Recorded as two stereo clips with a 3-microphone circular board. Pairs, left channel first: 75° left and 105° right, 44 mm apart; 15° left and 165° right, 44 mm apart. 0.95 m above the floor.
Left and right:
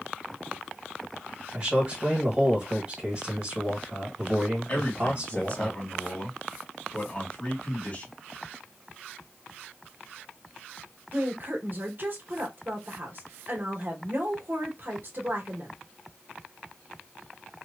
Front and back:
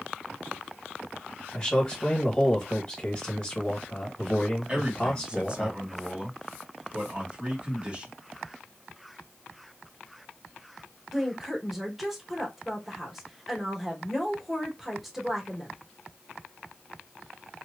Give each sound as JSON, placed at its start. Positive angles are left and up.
{"t": 1.5, "sound": "a man speaking", "azimuth_deg": -60, "distance_m": 1.1}
{"t": 4.7, "sound": "a man speaking", "azimuth_deg": 130, "distance_m": 1.6}
{"t": 11.1, "sound": "a woman speaking", "azimuth_deg": -80, "distance_m": 1.1}